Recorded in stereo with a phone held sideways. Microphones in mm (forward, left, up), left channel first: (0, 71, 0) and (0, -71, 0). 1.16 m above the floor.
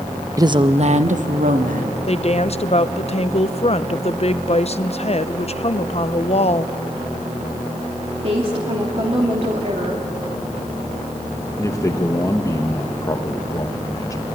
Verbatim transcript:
It is a land of romance. They danced about the tangled front of the big bison's head which hung upon the wall. Based on a fundamental error. And if they go on being properly brought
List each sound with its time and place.
0.4 s a woman speaking: 25° right (ahead or behind), 0.8 m; by 2.0 s 75° right (ahead or behind), 2 m
2.1 s a woman speaking: 50° left (ahead or behind), 0.8 m
8.2 s a woman speaking: 45° right (ahead or behind), 2.5 m
11.6 s a man speaking: 25° left (ahead or behind), 1.3 m